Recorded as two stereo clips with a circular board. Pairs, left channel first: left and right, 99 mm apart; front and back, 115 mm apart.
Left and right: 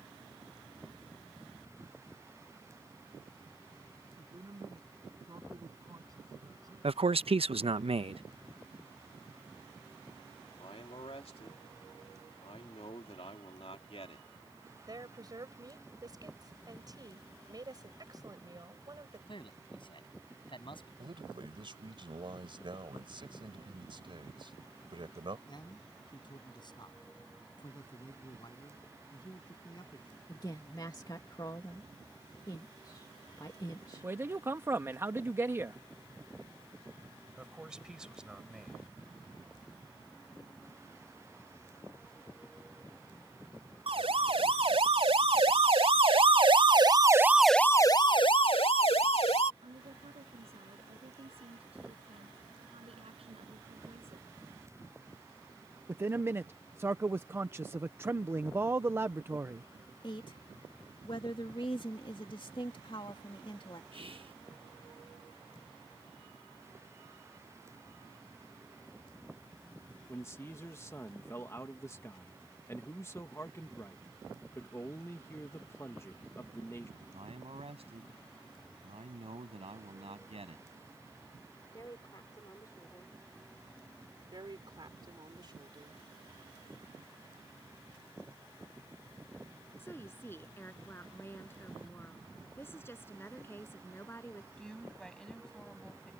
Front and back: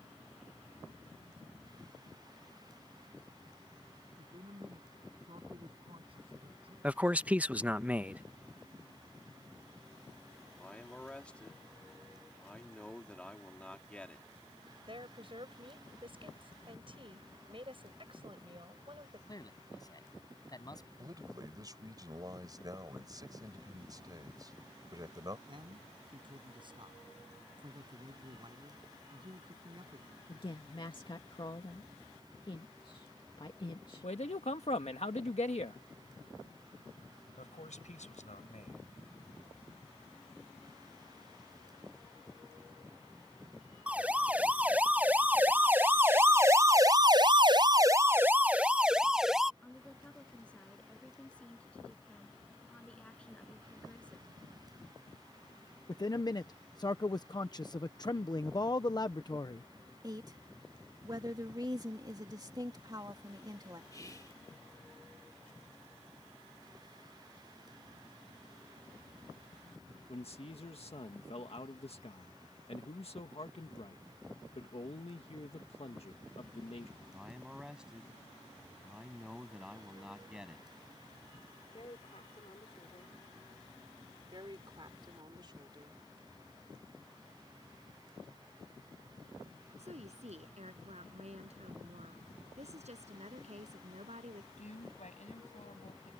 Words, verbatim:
Of course, peace was not made. If I am arrested, I know that I will not get it. Their preserved meat, biscuits, and tea made us an excellent meal. One of the clearly, he said, that must be politically. This region lies now in six independent states, but at the up. Then he told me to stop. We let the red blue white and he picked me up again. Again, mascot crawled out, inch by inch. Where did you come from, and how did you get here? Of course, peace was not made. On the Republican side, everything seemed to depend on the action of the progressive. Within a minute, Sarka was conscious of a trembling of all the laboratory. Eight. Whether the reason is a distinct power from the intellect. When Caesar's sun fell out of the sky, and whoso hearkened right could only hear the plunging of the nation. I am arrested. I know that I will not get it. Gary clapped him on the shoulder. Gary clapped him on the shoulder. So you see, Eric Blount ran to the room. This is just another case of nobody with... Due by any form of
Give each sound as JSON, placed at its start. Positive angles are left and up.
{"t": 4.2, "sound": "a man speaking", "azimuth_deg": -140}
{"t": 6.8, "sound": "a man speaking", "azimuth_deg": -100}
{"t": 10.4, "sound": "a man speaking", "azimuth_deg": 80}
{"t": 14.9, "sound": "a woman speaking", "azimuth_deg": -140}
{"t": 19.3, "sound": "a man speaking", "azimuth_deg": 55}
{"t": 21.0, "sound": "a man speaking", "azimuth_deg": -125}
{"t": 25.5, "sound": "a man speaking", "azimuth_deg": 135}
{"t": 30.3, "sound": "a woman speaking", "azimuth_deg": 45}
{"t": 34.0, "sound": "a man speaking", "azimuth_deg": -25}
{"t": 37.4, "sound": "a man speaking", "azimuth_deg": -5}
{"t": 43.9, "sound": "a siren", "azimuth_deg": -100}
{"t": 49.6, "sound": "a woman speaking", "azimuth_deg": -80}
{"t": 55.9, "sound": "a man speaking", "azimuth_deg": -35}
{"t": 60.0, "sound": "a woman speaking", "azimuth_deg": 125}
{"t": 63.9, "sound": "whispering", "azimuth_deg": -60}
{"t": 70.1, "sound": "a man speaking", "azimuth_deg": 30}
{"t": 77.0, "sound": "a man speaking", "azimuth_deg": -95}
{"t": 81.7, "sound": "a woman speaking", "azimuth_deg": 40}
{"t": 84.3, "sound": "a woman speaking", "azimuth_deg": -130}
{"t": 89.8, "sound": "a woman speaking", "azimuth_deg": 160}
{"t": 94.6, "sound": "a woman speaking", "azimuth_deg": 10}